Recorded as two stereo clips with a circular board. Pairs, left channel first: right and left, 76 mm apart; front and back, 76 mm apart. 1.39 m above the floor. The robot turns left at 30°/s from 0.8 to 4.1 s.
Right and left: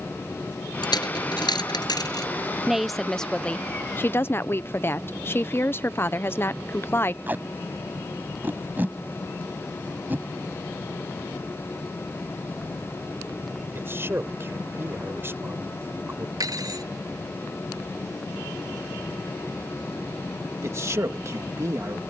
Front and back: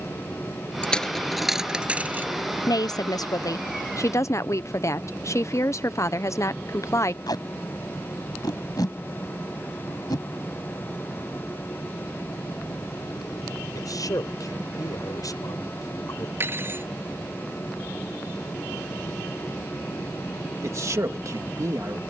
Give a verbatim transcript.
Nay, said Miss Woodley, she does not weep for that. She fears her father has not complied. Sure, we can. I responded quickly. It surely can't be. I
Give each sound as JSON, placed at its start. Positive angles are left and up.
{"t": 0.8, "sound": "a dropped coin", "azimuth_deg": -75}
{"t": 2.7, "sound": "a woman speaking", "azimuth_deg": 5}
{"t": 7.3, "sound": "tape being pulled", "azimuth_deg": 25}
{"t": 13.7, "sound": "a man speaking", "azimuth_deg": 35}
{"t": 16.4, "sound": "cutlery clinking", "azimuth_deg": 125}
{"t": 20.6, "sound": "a man speaking", "azimuth_deg": 135}